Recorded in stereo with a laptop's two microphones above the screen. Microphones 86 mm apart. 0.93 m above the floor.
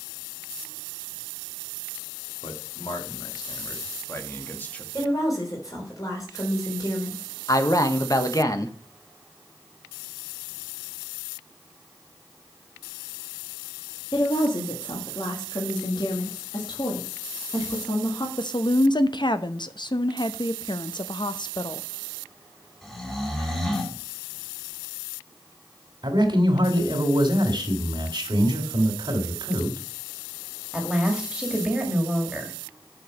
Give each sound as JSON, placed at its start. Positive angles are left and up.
{"t": 2.4, "sound": "a man speaking", "side_deg": 65, "distance_m": 1.8}
{"t": 4.9, "sound": "a woman speaking", "side_deg": 40, "distance_m": 3.5}
{"t": 7.5, "sound": "a man speaking", "side_deg": 45, "distance_m": 1.1}
{"t": 14.1, "sound": "a woman speaking", "side_deg": 65, "distance_m": 2.0}
{"t": 18.4, "sound": "a woman speaking", "side_deg": 60, "distance_m": 0.7}
{"t": 22.8, "sound": "snoring", "side_deg": 5, "distance_m": 2.5}
{"t": 26.0, "sound": "a man speaking", "side_deg": -60, "distance_m": 2.5}
{"t": 30.7, "sound": "a woman speaking", "side_deg": -10, "distance_m": 1.8}